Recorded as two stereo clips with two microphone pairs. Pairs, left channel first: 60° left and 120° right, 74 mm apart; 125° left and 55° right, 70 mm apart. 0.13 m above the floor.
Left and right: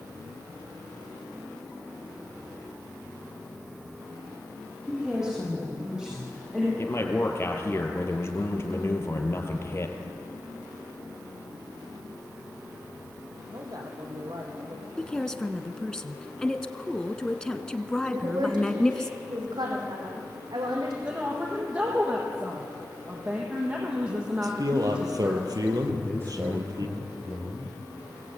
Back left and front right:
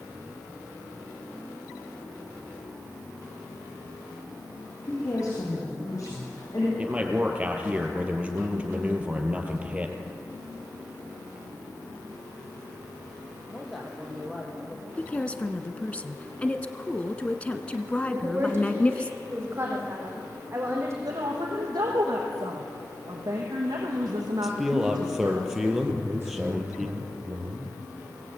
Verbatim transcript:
It might work out here where there's room to maneuver and nothing to hit. He cares for another person, and it's cool to attempt to bribe her by magnificent... I will admit that offer to double that sum. A banker never loses an opportunity. Feel up third feeling, so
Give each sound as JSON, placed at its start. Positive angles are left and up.
{"t": 4.9, "sound": "a woman speaking", "azimuth_deg": 160, "distance_m": 6.5}
{"t": 6.8, "sound": "a man speaking", "azimuth_deg": 15, "distance_m": 3.5}
{"t": 13.5, "sound": "a man speaking", "azimuth_deg": -145, "distance_m": 5.5}
{"t": 15.0, "sound": "a woman speaking", "azimuth_deg": 125, "distance_m": 1.2}
{"t": 18.1, "sound": "a woman speaking", "azimuth_deg": -110, "distance_m": 6.0}
{"t": 21.0, "sound": "a woman speaking", "azimuth_deg": -50, "distance_m": 5.5}
{"t": 24.4, "sound": "a man speaking", "azimuth_deg": -140, "distance_m": 3.5}
{"t": 25.9, "sound": "a man speaking", "azimuth_deg": 0, "distance_m": 3.5}